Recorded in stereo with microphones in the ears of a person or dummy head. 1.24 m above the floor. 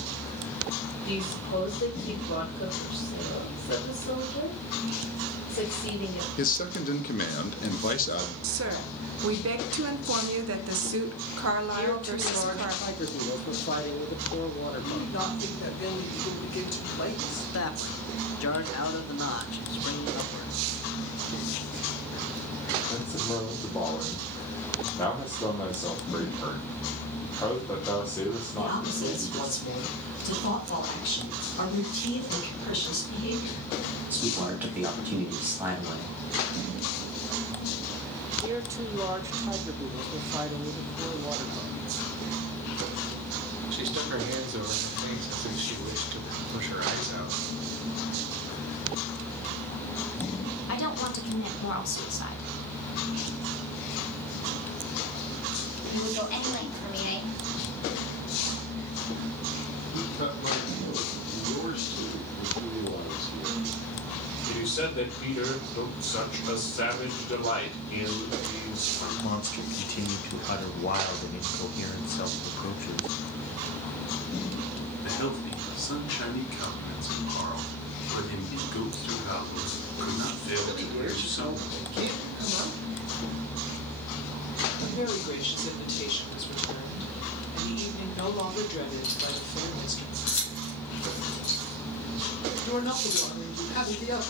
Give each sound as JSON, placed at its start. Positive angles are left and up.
{"t": 1.1, "sound": "a woman speaking", "side_deg": 65, "distance_m": 2.5}
{"t": 6.4, "sound": "a man speaking", "side_deg": 40, "distance_m": 0.5}
{"t": 8.4, "sound": "a woman speaking", "side_deg": -65, "distance_m": 0.6}
{"t": 11.8, "sound": "a man speaking", "side_deg": 40, "distance_m": 0.8}
{"t": 14.8, "sound": "a woman speaking", "side_deg": 65, "distance_m": 1.7}
{"t": 17.5, "sound": "a man speaking", "side_deg": 70, "distance_m": 0.7}
{"t": 22.9, "sound": "a man speaking", "side_deg": 15, "distance_m": 0.8}
{"t": 28.6, "sound": "a man speaking", "side_deg": 70, "distance_m": 2.5}
{"t": 34.1, "sound": "a man speaking", "side_deg": -5, "distance_m": 1.7}
{"t": 38.4, "sound": "a man speaking", "side_deg": -20, "distance_m": 0.5}
{"t": 43.7, "sound": "a man speaking", "side_deg": -60, "distance_m": 0.9}
{"t": 50.7, "sound": "a woman speaking", "side_deg": 75, "distance_m": 0.8}
{"t": 55.8, "sound": "a woman speaking", "side_deg": 45, "distance_m": 1.7}
{"t": 59.9, "sound": "a man speaking", "side_deg": 45, "distance_m": 2.5}
{"t": 64.5, "sound": "a man speaking", "side_deg": 60, "distance_m": 2.0}
{"t": 69.2, "sound": "a man speaking", "side_deg": 50, "distance_m": 0.7}
{"t": 75.0, "sound": "a man speaking", "side_deg": 60, "distance_m": 1.8}
{"t": 80.6, "sound": "a man speaking", "side_deg": -60, "distance_m": 0.7}
{"t": 84.8, "sound": "a woman speaking", "side_deg": 55, "distance_m": 2.5}
{"t": 89.0, "sound": "keys jangling", "side_deg": 85, "distance_m": 2.0}
{"t": 92.6, "sound": "a man speaking", "side_deg": 50, "distance_m": 3.5}